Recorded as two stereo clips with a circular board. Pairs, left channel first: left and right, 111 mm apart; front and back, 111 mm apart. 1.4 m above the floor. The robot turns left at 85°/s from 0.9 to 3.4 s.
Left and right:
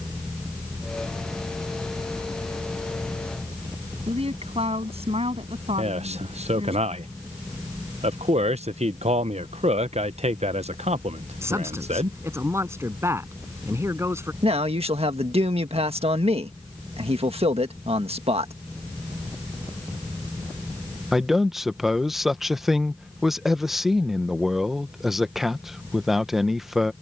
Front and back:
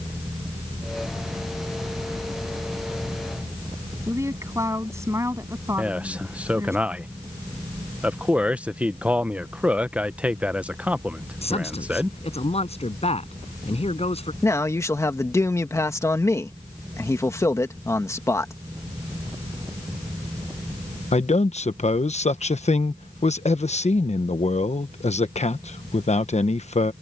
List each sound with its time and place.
4.1 s a woman speaking: 115° right
5.8 s a man speaking: 100° right
11.4 s a man speaking: 25° right
14.4 s a man speaking: 65° right
21.1 s a man speaking: straight ahead